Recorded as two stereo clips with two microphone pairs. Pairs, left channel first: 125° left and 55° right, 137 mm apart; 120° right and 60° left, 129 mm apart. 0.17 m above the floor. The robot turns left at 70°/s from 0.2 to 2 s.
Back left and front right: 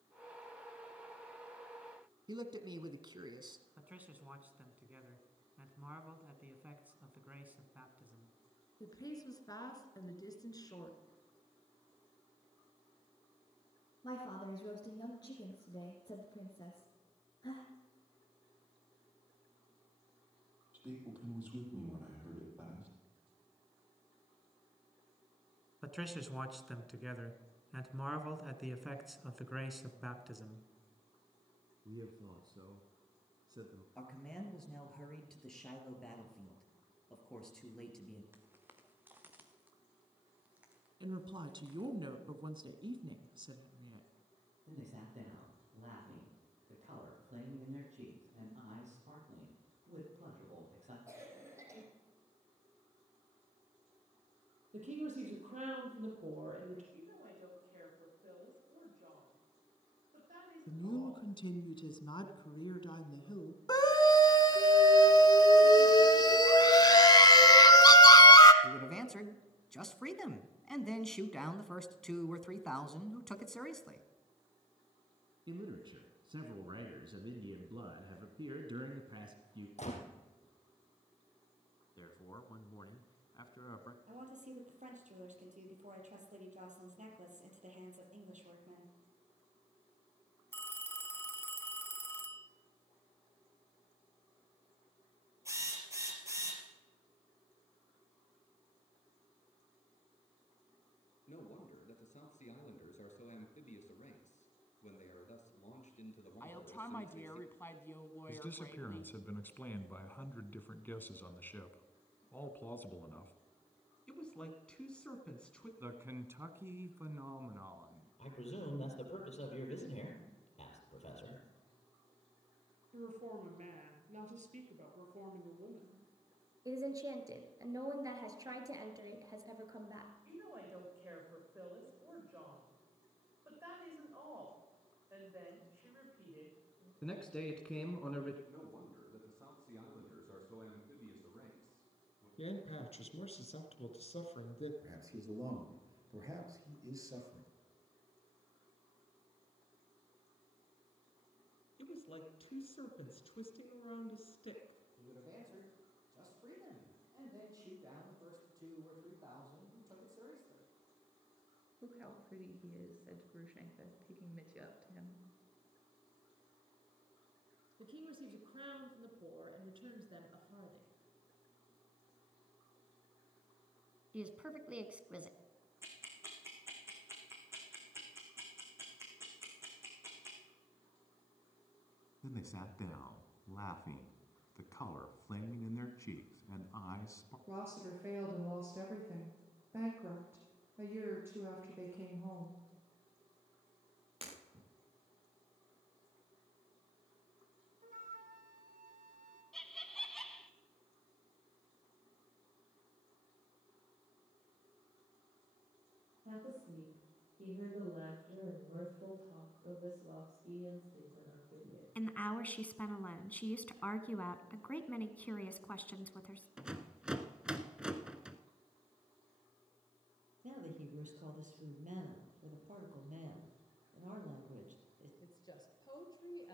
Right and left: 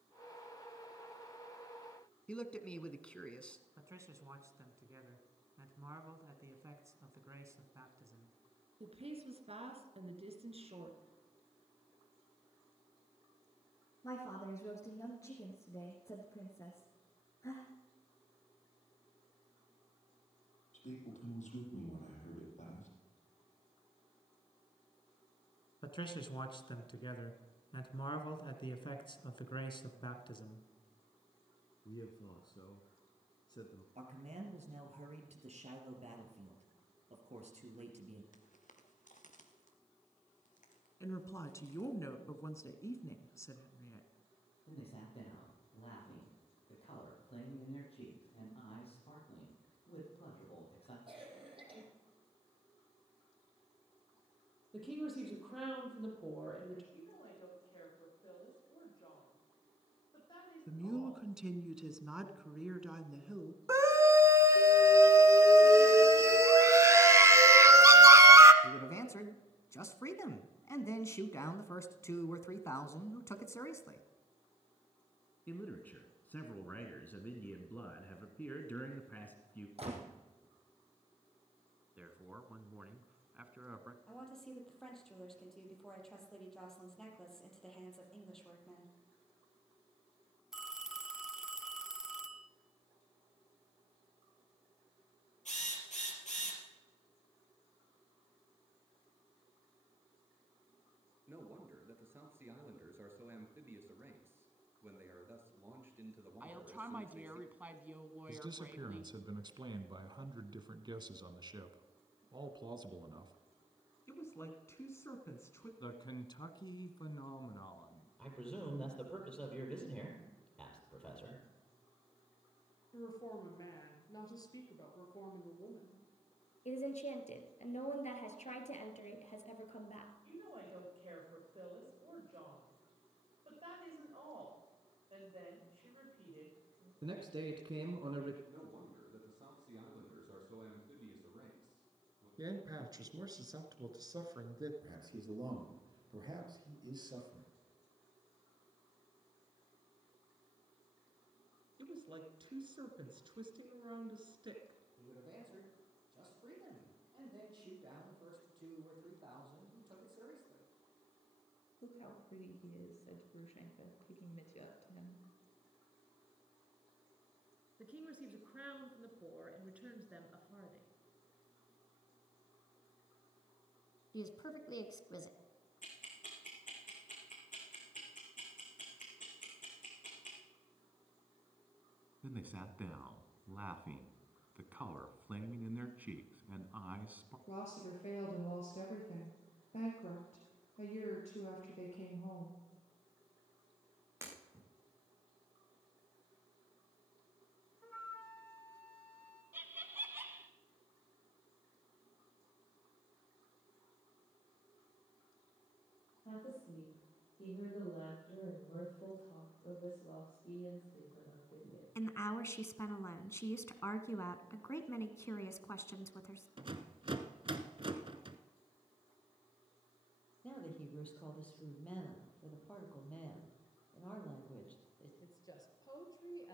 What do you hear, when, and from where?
2.3 s a man speaking: 45° right, 1.3 m
3.8 s a man speaking: 15° left, 1.8 m
8.8 s a woman speaking: 70° left, 2.5 m
14.0 s a woman speaking: 175° left, 2 m
20.7 s a man speaking: 135° right, 6.5 m
25.8 s a man speaking: 145° right, 1.6 m
31.9 s a man speaking: 90° right, 1.3 m
34.0 s a man speaking: 40° left, 3 m
38.3 s footsteps: 130° right, 1.7 m; by 41.9 s 135° right, 5 m
41.0 s a woman speaking: 70° right, 1.3 m
44.7 s a man speaking: 85° right, 8 m
51.1 s a cough: 15° left, 5.5 m
54.7 s a woman speaking: 30° right, 4 m
56.9 s a woman speaking: 70° right, 8 m
60.7 s a woman speaking: 140° left, 1.5 m
63.7 s a scream: 100° left, 1.1 m
68.6 s a man speaking: 155° right, 1.1 m
75.5 s a man speaking: 55° right, 1.5 m
79.8 s a gunshot: 95° left, 3 m
82.0 s a man speaking: 125° left, 1.3 m
84.1 s a woman speaking: 35° right, 4 m
90.5 s a phone ringing: 130° left, 0.9 m
95.5 s a drill: 125° right, 4.5 m
101.3 s a man speaking: 125° left, 3 m
106.4 s a woman speaking: 100° left, 1.0 m
108.3 s a man speaking: 60° left, 1.2 m
114.1 s a woman speaking: 160° right, 1.6 m
115.8 s a man speaking: 110° right, 1.2 m
118.2 s a man speaking: 155° left, 4 m
122.9 s a woman speaking: 65° right, 3.5 m
126.7 s a woman speaking: 115° right, 2.5 m
130.2 s a woman speaking: 15° left, 8 m
137.0 s a man speaking: 45° left, 1.7 m
138.5 s a man speaking: 10° left, 5 m
142.4 s a man speaking: 105° left, 1.9 m
144.8 s a man speaking: 5° left, 3.5 m
151.8 s a woman speaking: 95° left, 2.5 m
155.0 s a man speaking: 5° left, 6.5 m
161.8 s a woman speaking: 135° right, 3 m
167.8 s a woman speaking: 20° right, 2.5 m
174.1 s a woman speaking: 130° right, 1.2 m
175.8 s ticking: 125° right, 4.5 m
182.2 s a man speaking: 110° left, 1.3 m
187.5 s a woman speaking: 125° right, 3 m
194.2 s breaking glass: 10° right, 7 m
197.8 s a flute: 40° right, 2 m
199.5 s laughter: 45° left, 1.2 m
206.2 s a woman speaking: 75° right, 6 m
211.9 s a woman speaking: 170° right, 1.1 m
216.6 s a rattle: 25° left, 1.0 m
220.4 s a woman speaking: 45° right, 4 m
225.2 s a woman speaking: straight behind, 3.5 m